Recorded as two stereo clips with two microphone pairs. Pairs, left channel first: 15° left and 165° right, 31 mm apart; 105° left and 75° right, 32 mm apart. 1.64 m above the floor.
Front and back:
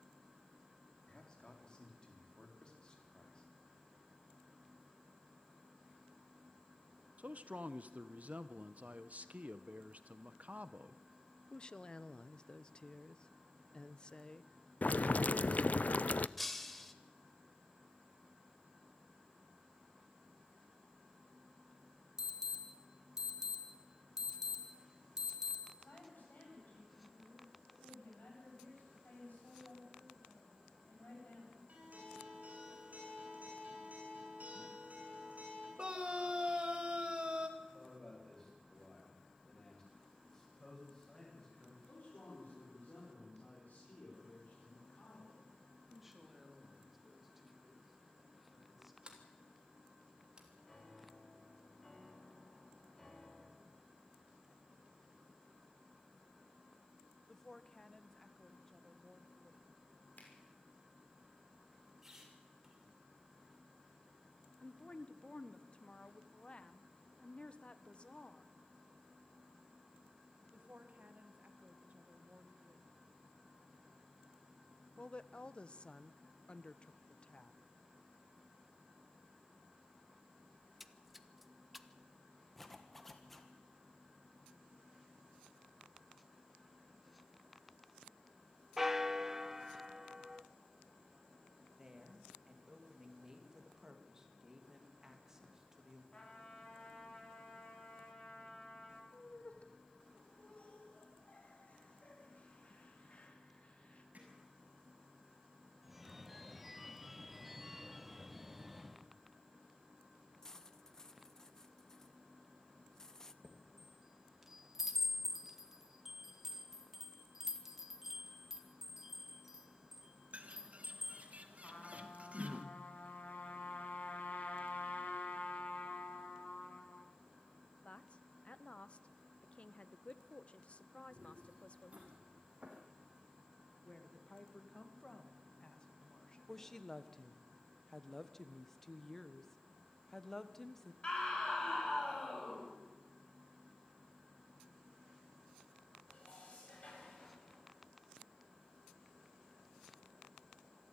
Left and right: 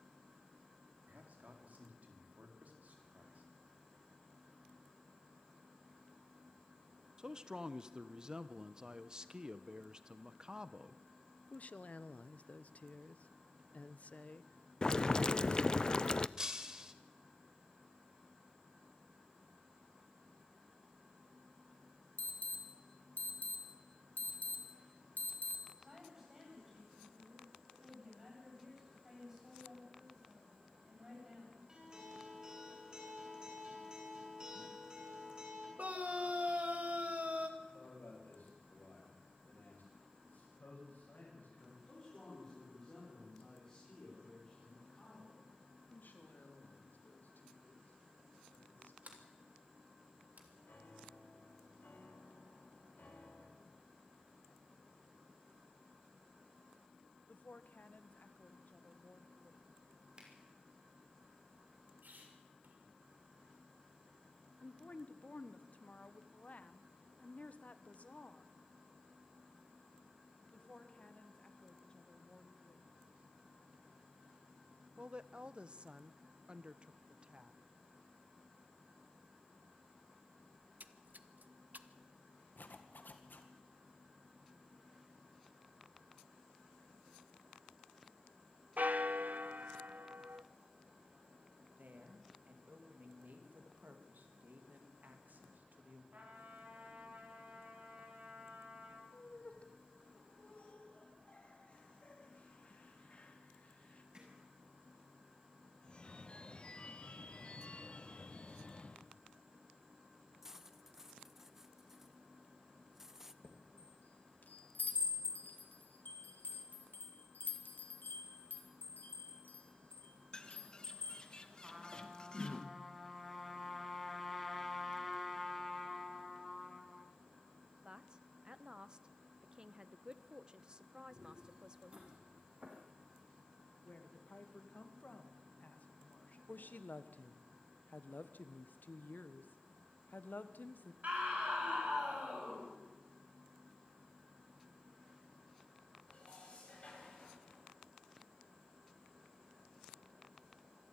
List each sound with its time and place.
1.1 s a man speaking: 45° right, 4 m
7.2 s a man speaking: 140° right, 1.0 m
11.5 s a woman speaking: 75° left, 0.7 m
14.8 s boiling: 45° left, 0.5 m
16.4 s breaking glass: 75° right, 1.4 m
22.2 s an alarm: 125° left, 3 m
25.8 s a woman speaking: straight ahead, 9.5 m
31.7 s a guitar: 140° right, 7.5 m
35.8 s a scream: 110° right, 3 m
37.6 s a man speaking: 80° left, 10 m
41.8 s a man speaking: 35° left, 5.5 m
45.9 s a woman speaking: 115° left, 3.5 m
49.0 s a sliding door: 110° right, 3 m
50.6 s a piano: 95° left, 7.5 m
57.3 s a woman speaking: 90° left, 1.1 m
60.2 s a finger snap: 15° right, 5.5 m
62.0 s a squeak: 90° right, 4 m
64.6 s a woman speaking: 65° left, 1.3 m
70.5 s a woman speaking: 160° left, 2 m
75.0 s a woman speaking: 25° right, 0.7 m
80.6 s a splash: 80° right, 0.9 m
82.6 s a zipper: 95° left, 2.0 m
88.8 s a bell: 90° right, 0.8 m
91.8 s a woman speaking: 95° right, 2.5 m
96.1 s a trumpet: 45° right, 5 m
99.1 s laughter: 60° left, 3 m
104.1 s hammering: 130° right, 7 m
105.8 s a phone ringing: 115° left, 0.8 m
110.4 s cutlery clinking: 15° right, 0.7 m
113.4 s a chime: 115° left, 2.5 m
120.3 s a bird: 165° left, 1.4 m
121.6 s a trumpet: 20° left, 2.5 m
127.8 s a man speaking: 15° right, 0.8 m
131.1 s footsteps: 140° right, 4.5 m; by 133.2 s 110° right, 6 m
133.8 s a woman speaking: 75° left, 2.5 m
136.5 s a woman speaking: 90° left, 1.3 m
141.0 s a scream: 45° right, 9 m
146.1 s dishes clattering: 55° left, 7 m